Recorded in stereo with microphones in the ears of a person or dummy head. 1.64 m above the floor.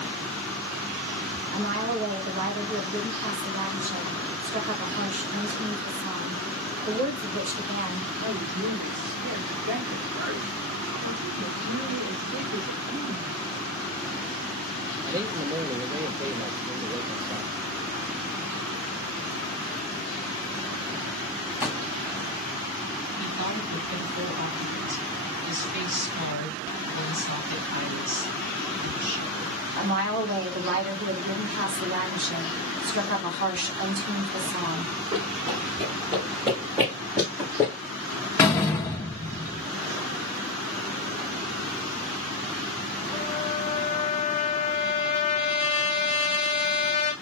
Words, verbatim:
A mile away, the rider who had ridden past the wagon shed struck up a harsh, untuneful song, the words of which began, "Oh, goodness, that's a bird. It's nearly as big as a queen." At eight in the morning, a ray of daylight began to wake us up. He thought of the pitiful occupant, his face scarred, one socket eyeless, A mile away, the rider who had ridden past the wagon shed struck up a harsh, untuneful song.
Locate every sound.
1.5 s a woman speaking: 40° right (ahead or behind), 1.1 m
8.2 s a woman speaking: 75° right (ahead or behind), 2 m
15.1 s a man speaking: 20° right (ahead or behind), 0.6 m
21.6 s a thud: 15° right (ahead or behind), 1.1 m
23.2 s a woman speaking: 65° right (ahead or behind), 4 m
29.8 s a woman speaking: 50° right (ahead or behind), 1.2 m
35.1 s running footsteps: 35° right (ahead or behind), 1.9 m; by 37.8 s centre (ahead or behind), 1.7 m
38.4 s a door slam: 15° left (ahead or behind), 0.8 m
43.1 s a trumpet: 25° left (ahead or behind), 0.7 m